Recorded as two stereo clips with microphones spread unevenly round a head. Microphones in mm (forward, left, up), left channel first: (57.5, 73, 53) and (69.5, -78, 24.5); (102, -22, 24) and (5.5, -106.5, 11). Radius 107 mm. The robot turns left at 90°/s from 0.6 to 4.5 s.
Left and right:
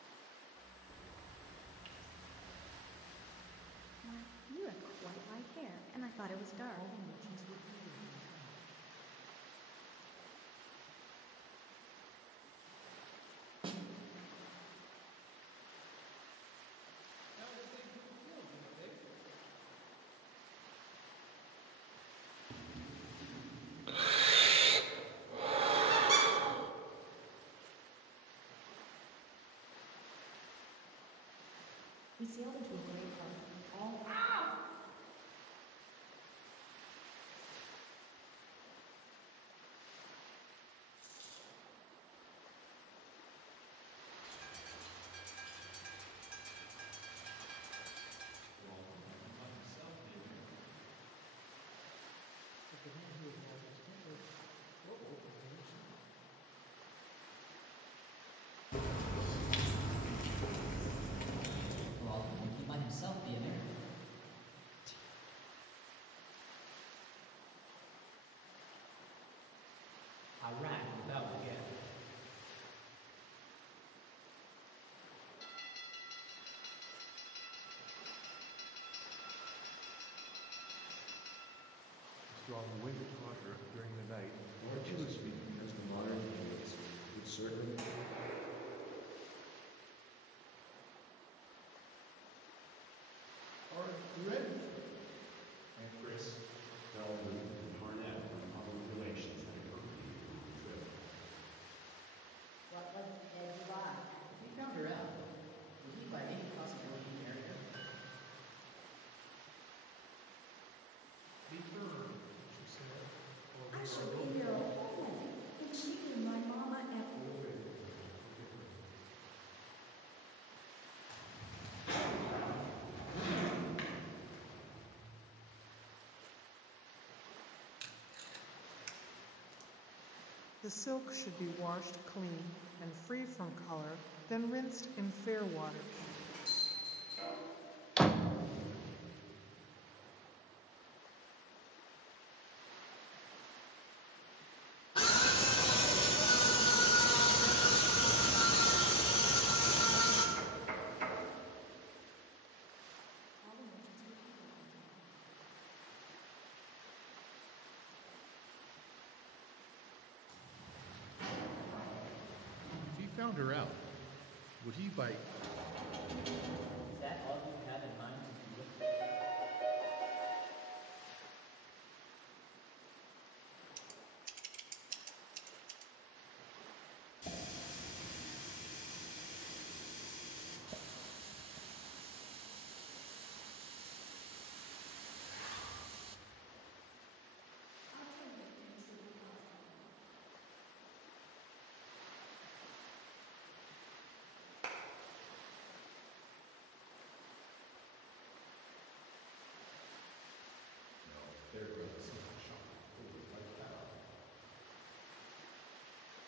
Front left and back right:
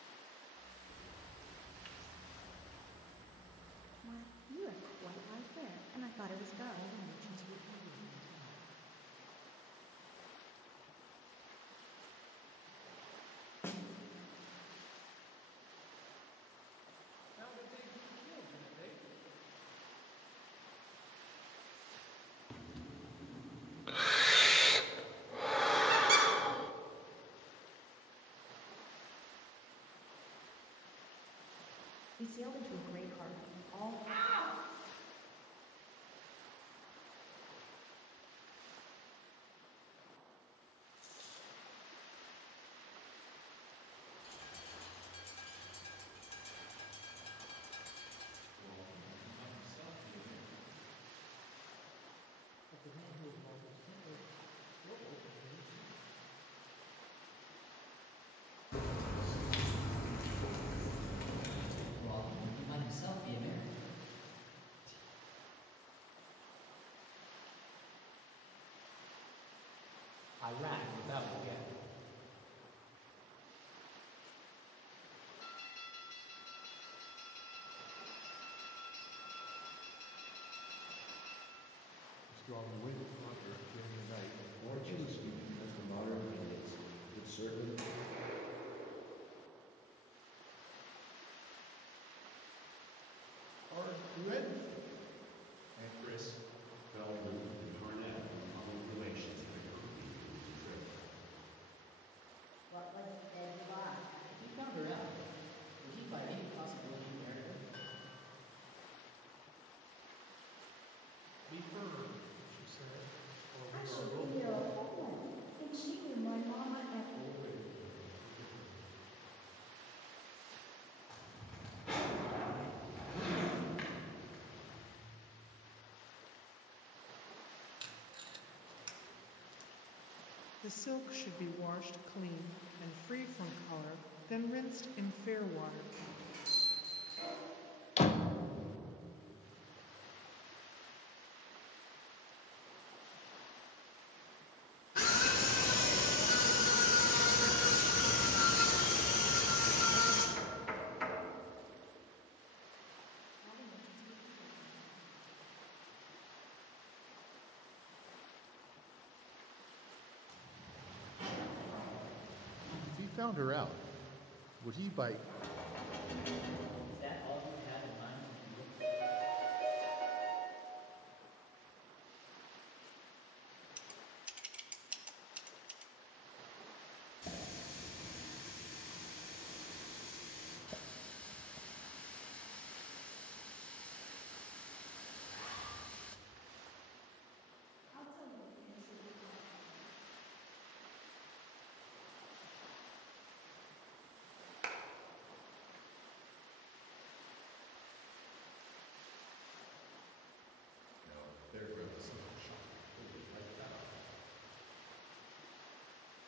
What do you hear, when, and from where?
0.9 s a bird: 55° left, 2 m; by 3.9 s 140° left, 2 m
4.0 s a woman speaking: 120° right, 0.5 m; by 6.9 s 160° right, 0.5 m
6.7 s a woman speaking: 160° right, 0.8 m
13.6 s a snare drum: 35° right, 1.1 m
17.4 s a woman speaking: 35° right, 1.6 m
22.5 s breathing: 50° right, 0.7 m
25.9 s a squeak: 165° right, 1.3 m
32.2 s a woman speaking: 40° right, 1.9 m
34.1 s a shout: 155° right, 1.2 m
41.0 s a dropped coin: 30° left, 1.6 m
44.2 s a bird: straight ahead, 1.7 m
48.6 s a man speaking: 135° right, 3 m
52.7 s a man speaking: 85° left, 0.9 m
58.7 s a bird: 60° left, 1.2 m
62.0 s a man speaking: 40° left, 2.5 m
64.9 s whispering: 120° left, 0.6 m
70.4 s a man speaking: 80° right, 1.6 m
75.4 s a bell: 115° left, 1.1 m
82.3 s a man speaking: 5° right, 0.9 m
84.6 s a man speaking: 95° left, 1.2 m
87.8 s a gunshot: 160° right, 2 m
93.7 s a man speaking: 130° right, 1.4 m
96.0 s a man speaking: 155° right, 2.5 m
102.7 s a woman speaking: 60° left, 2.0 m
104.3 s a man speaking: 90° right, 3 m
107.7 s a chime: 35° right, 3.5 m
111.5 s a man speaking: 90° right, 1.7 m
113.7 s a woman speaking: 110° left, 1.4 m
117.1 s a man speaking: 165° right, 3 m
121.1 s a zipper: 125° left, 2 m
127.8 s tape being pulled: 85° right, 1.0 m
130.6 s a woman speaking: 20° left, 0.5 m
135.9 s a bell: 175° right, 4 m
138.0 s a door slam: 10° left, 0.6 m
144.9 s a scream: 40° left, 0.9 m
150.3 s knocking: 50° right, 3 m
153.4 s a woman speaking: 15° right, 2.5 m
160.3 s a zipper: 110° right, 3.5 m
162.9 s a man speaking: 75° right, 0.5 m
165.3 s knocking: 30° right, 1.8 m
166.9 s a man speaking: 15° left, 1.5 m
168.8 s a piano: 165° right, 1.5 m
173.8 s scissors: 55° right, 0.6 m
177.2 s a running tap: 60° left, 2 m
180.7 s a running tap: 35° right, 0.6 m
185.2 s a zipper: 105° left, 3.5 m
187.9 s a woman speaking: 125° left, 2.5 m
194.6 s a clap: 155° right, 1.1 m
201.1 s a man speaking: 140° right, 1.8 m